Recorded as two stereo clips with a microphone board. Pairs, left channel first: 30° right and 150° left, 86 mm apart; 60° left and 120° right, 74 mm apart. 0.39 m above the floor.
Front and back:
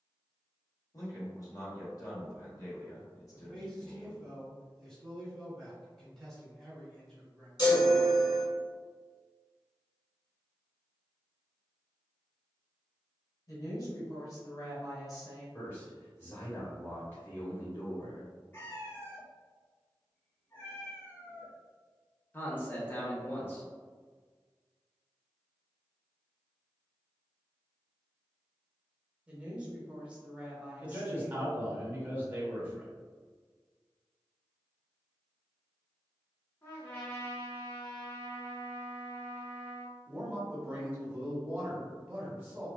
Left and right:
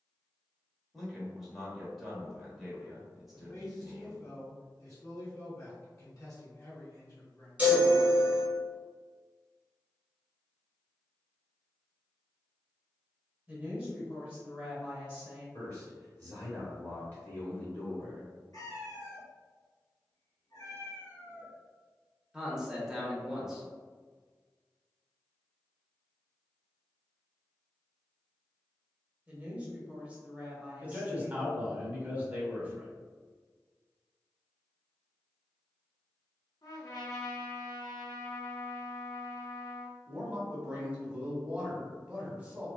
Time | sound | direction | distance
0.9 | a man speaking | 30° right | 1.1 m
3.3 | a man speaking | 50° left | 1.4 m
7.6 | a chime | 50° right | 1.7 m
13.5 | a woman speaking | 50° right | 2.0 m
15.5 | a man speaking | 20° left | 1.8 m
18.5 | a cat meowing | 30° left | 1.4 m
22.3 | a man speaking | 45° right | 0.8 m
29.3 | a woman speaking | 155° right | 0.9 m
30.8 | a man speaking | 160° right | 0.9 m
36.6 | a trumpet | 35° left | 0.9 m
40.1 | a man speaking | 160° right | 1.1 m